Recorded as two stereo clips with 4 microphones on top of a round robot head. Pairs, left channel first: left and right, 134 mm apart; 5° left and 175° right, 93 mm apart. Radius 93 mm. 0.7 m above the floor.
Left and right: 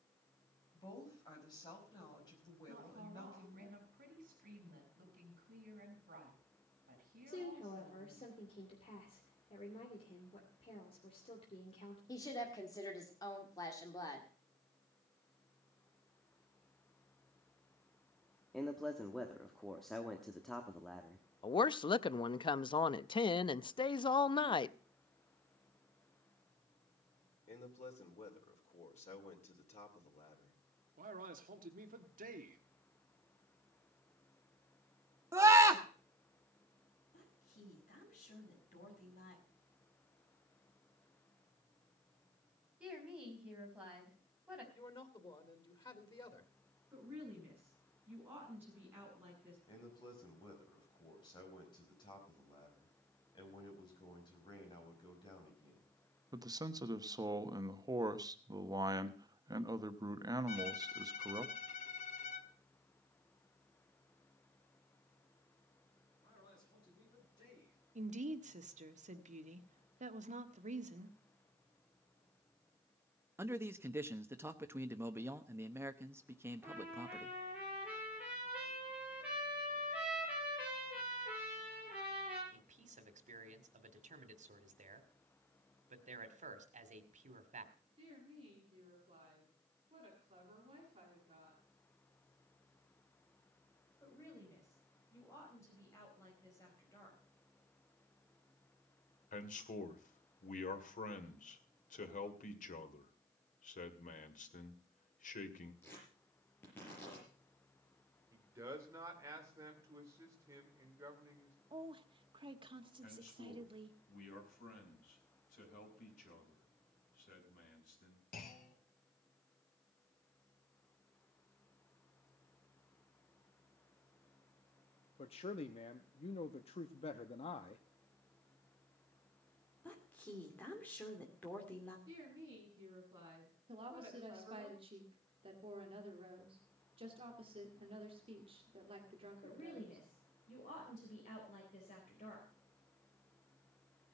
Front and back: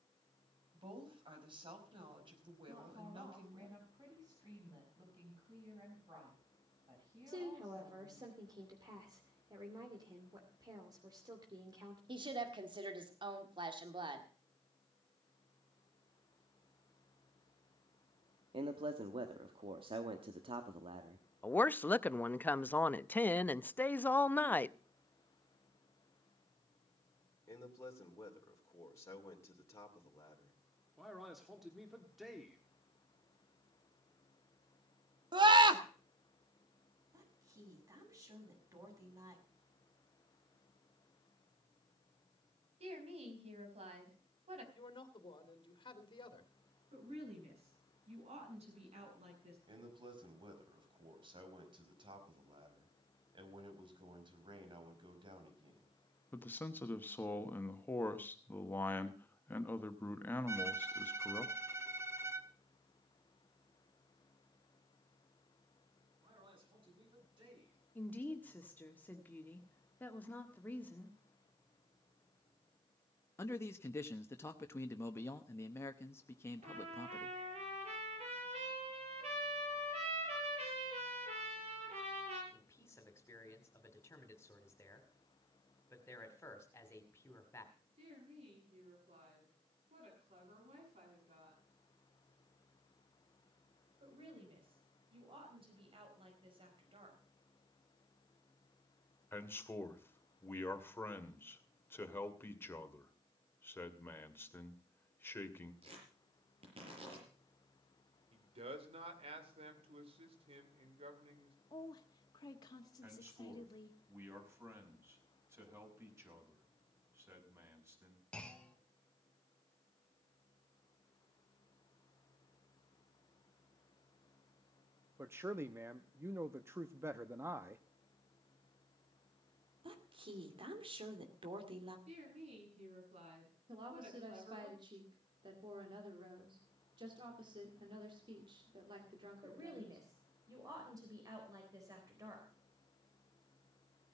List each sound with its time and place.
0.7 s a woman speaking: 155° left, 5.5 m
2.7 s a woman speaking: 115° right, 5.5 m
7.3 s a woman speaking: 140° left, 2.5 m
12.1 s a woman speaking: 155° left, 1.8 m
18.5 s a man speaking: straight behind, 1.2 m
21.4 s a woman speaking: 65° left, 0.5 m
27.5 s a man speaking: 60° left, 3 m
31.0 s a man speaking: 90° right, 1.3 m
35.3 s a scream: 155° right, 1.5 m
37.1 s a woman speaking: 130° left, 6.5 m
42.8 s a woman speaking: 175° right, 4 m
44.7 s a man speaking: 35° left, 2.5 m
46.9 s a woman speaking: 170° right, 8 m
49.7 s a man speaking: 150° left, 4.5 m
56.3 s a man speaking: 55° right, 1.2 m
60.5 s a violin: 125° left, 1.4 m
66.2 s a man speaking: 155° left, 9.5 m
68.0 s a woman speaking: 70° right, 1.5 m
73.4 s a man speaking: 35° right, 0.9 m
76.6 s a trumpet: 170° right, 4.5 m
82.5 s a man speaking: 65° right, 2.5 m
88.0 s a woman speaking: 150° right, 6.5 m
94.0 s a woman speaking: 160° left, 5 m
99.3 s a man speaking: 70° left, 2 m
105.8 s tearing paper: 165° left, 6.5 m
108.3 s a man speaking: 160° right, 2.5 m
111.7 s a woman speaking: 45° right, 1.2 m
113.0 s a man speaking: 120° left, 5 m
118.3 s a clunk: 80° left, 1.8 m
125.2 s a man speaking: 125° left, 0.7 m
129.8 s a woman speaking: 170° left, 2.5 m
132.1 s a woman speaking: 160° right, 6.5 m
133.7 s a woman speaking: 140° right, 2.5 m
139.4 s a woman speaking: 130° left, 4 m